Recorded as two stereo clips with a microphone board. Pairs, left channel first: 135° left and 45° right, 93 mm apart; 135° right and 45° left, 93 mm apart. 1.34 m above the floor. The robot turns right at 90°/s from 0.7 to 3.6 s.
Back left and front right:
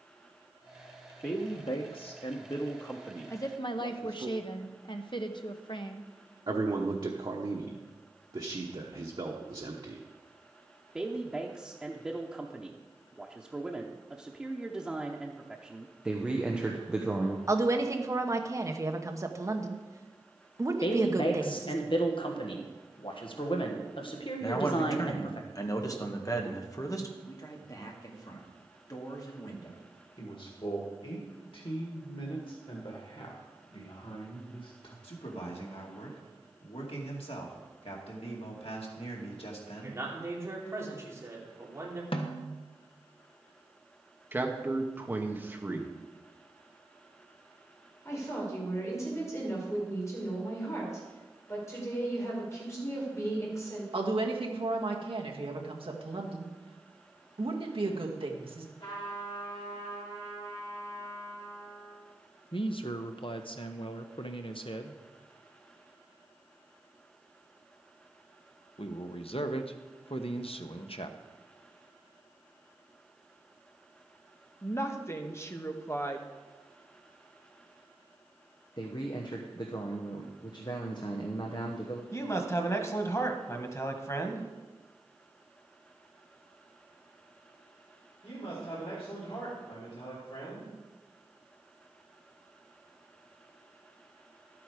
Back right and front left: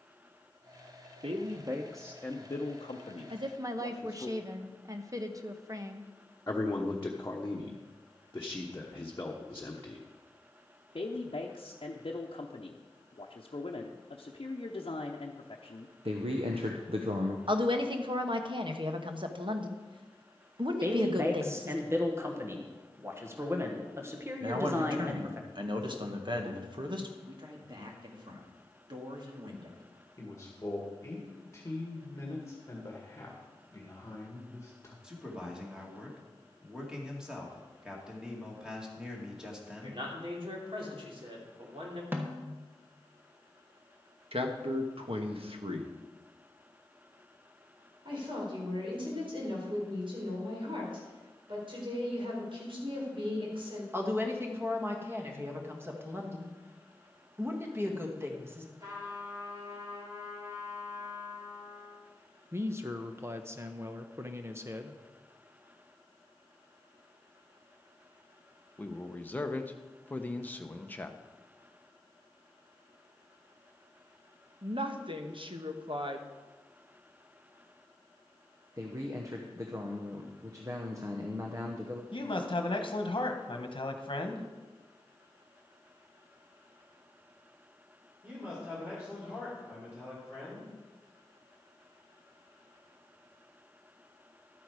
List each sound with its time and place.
1.2 s a woman speaking: 70° left, 0.7 m; by 4.3 s 75° right, 0.7 m
3.3 s a woman speaking: 70° left, 0.9 m; by 6.1 s 100° left, 0.9 m
6.5 s a man speaking: 75° right, 1.0 m
10.9 s a woman speaking: 130° right, 0.8 m
16.1 s a man speaking: 35° left, 0.9 m
17.5 s a woman speaking: 10° left, 1.1 m
20.8 s a woman speaking: 110° left, 1.3 m
24.4 s a man speaking: 80° left, 1.4 m
27.2 s a man speaking: 85° left, 1.9 m
30.2 s a man speaking: 165° left, 1.8 m
35.0 s a man speaking: 130° left, 2.5 m
39.8 s a man speaking: 15° left, 3 m
42.1 s a snare drum: 115° left, 1.1 m
44.3 s a man speaking: 25° left, 1.3 m
48.0 s a woman speaking: 75° left, 4 m
53.9 s a woman speaking: 20° right, 1.6 m
58.8 s a trumpet: 95° left, 3.5 m
62.5 s a man speaking: 110° left, 0.7 m
68.8 s a man speaking: 150° left, 0.8 m
74.6 s a woman speaking: 75° left, 1.0 m
78.8 s a man speaking: 100° left, 0.9 m
82.1 s a man speaking: 165° right, 1.3 m
88.2 s a man speaking: 110° left, 4 m